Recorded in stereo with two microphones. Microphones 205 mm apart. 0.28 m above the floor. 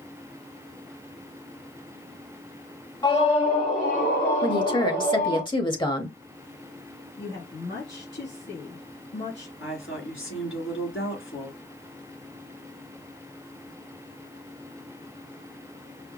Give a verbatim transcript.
When he turned, Sepia too was gone. You have much to see. Much. I thought you seemed a little doubtful.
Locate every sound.
3.0 s a scream: 20° left (ahead or behind), 0.9 m; by 5.4 s 60° left (ahead or behind), 3 m
4.4 s a woman speaking: 20° left (ahead or behind), 1.0 m
7.2 s a woman speaking: 65° left (ahead or behind), 3 m
9.6 s a woman speaking: 75° left (ahead or behind), 4 m